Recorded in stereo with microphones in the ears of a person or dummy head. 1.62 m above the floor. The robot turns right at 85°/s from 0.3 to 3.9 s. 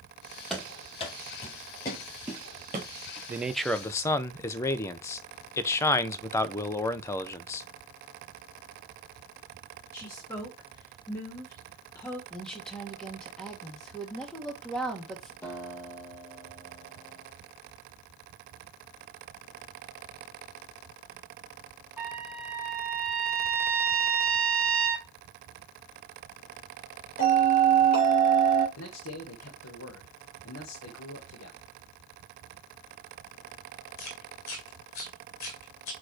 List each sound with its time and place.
0.5 s running footsteps: centre (ahead or behind), 2.5 m; by 3.2 s 5° right (ahead or behind), 1.8 m
3.3 s a man speaking: 25° right, 0.6 m; by 7.7 s 25° left, 0.6 m
9.9 s a woman speaking: 15° left (ahead or behind), 1.8 m
12.3 s a woman speaking: 5° left (ahead or behind), 2.5 m
15.4 s a guitar: 15° left (ahead or behind), 2 m
22.0 s a trumpet: 15° right (ahead or behind), 3 m
27.2 s a bell: 50° left (ahead or behind), 4 m
28.8 s a man speaking: 85° left, 1.2 m
34.0 s chewing: 40° left (ahead or behind), 1.9 m